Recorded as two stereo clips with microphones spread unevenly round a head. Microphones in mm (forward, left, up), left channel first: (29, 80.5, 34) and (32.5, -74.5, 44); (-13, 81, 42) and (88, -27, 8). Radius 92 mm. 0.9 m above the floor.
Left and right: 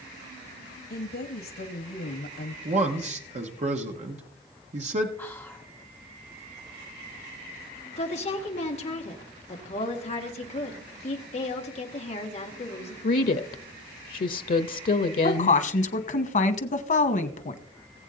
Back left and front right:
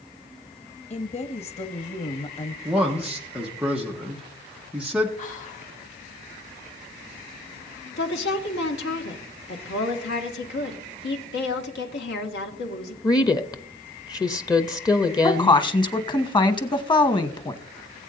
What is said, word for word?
in Perry's living room. And once, as president, he said, So the Shaggy Man tried it, but pull as hard as he could, he failed to get the hairs out of the Wizard. Read it. She stood still again. Her cautions were confined to the following point.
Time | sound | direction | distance
0.9 | a woman speaking | 85° left | 1.3 m
2.6 | a man speaking | 115° right | 1.1 m
5.2 | whispering | 160° left | 1.0 m
8.0 | a woman speaking | 140° left | 1.9 m
13.0 | a woman speaking | 65° left | 0.7 m
15.2 | a woman speaking | 70° left | 1.2 m